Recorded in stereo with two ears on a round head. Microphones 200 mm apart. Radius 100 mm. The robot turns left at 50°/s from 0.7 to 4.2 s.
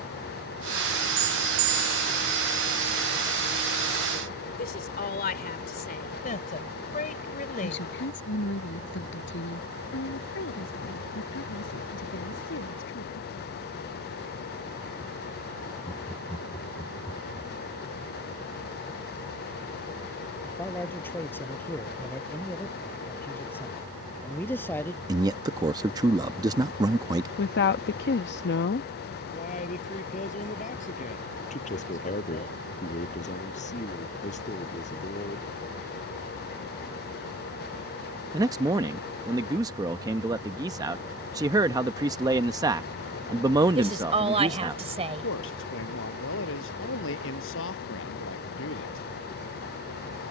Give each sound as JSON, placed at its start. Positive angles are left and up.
{"t": 1.2, "sound": "a bell", "azimuth_deg": -45}
{"t": 4.6, "sound": "a woman speaking", "side_deg": 45}
{"t": 6.2, "sound": "a woman speaking", "side_deg": 35}
{"t": 7.6, "sound": "a woman speaking", "side_deg": 55}
{"t": 9.9, "sound": "a woman speaking", "side_deg": 60}
{"t": 15.8, "sound": "laughter", "side_deg": 10}
{"t": 20.4, "sound": "a man speaking", "side_deg": 10}
{"t": 25.1, "sound": "a man speaking", "side_deg": -15}
{"t": 27.4, "sound": "a woman speaking", "side_deg": 50}
{"t": 29.3, "sound": "a man speaking", "side_deg": 35}
{"t": 31.5, "sound": "a man speaking", "side_deg": 35}
{"t": 38.3, "sound": "a man speaking", "side_deg": -15}
{"t": 43.8, "sound": "a woman speaking", "side_deg": -30}
{"t": 45.1, "sound": "a man speaking", "side_deg": 60}